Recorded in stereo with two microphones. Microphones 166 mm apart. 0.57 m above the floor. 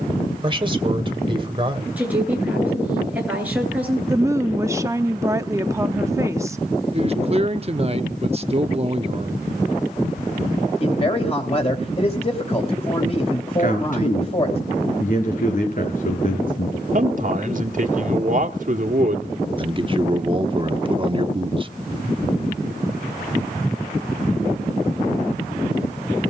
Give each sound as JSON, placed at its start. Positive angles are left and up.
{"t": 0.4, "sound": "a man speaking", "side_deg": -30, "distance_m": 2.0}
{"t": 2.0, "sound": "a woman speaking", "side_deg": -10, "distance_m": 9.0}
{"t": 4.1, "sound": "a woman speaking", "side_deg": -20, "distance_m": 0.7}
{"t": 6.9, "sound": "a man speaking", "side_deg": -35, "distance_m": 0.8}
{"t": 10.8, "sound": "a man speaking", "side_deg": 35, "distance_m": 3.0}
{"t": 13.6, "sound": "a man speaking", "side_deg": 50, "distance_m": 8.0}
{"t": 16.9, "sound": "a man speaking", "side_deg": -50, "distance_m": 1.8}
{"t": 19.6, "sound": "a man speaking", "side_deg": -30, "distance_m": 1.0}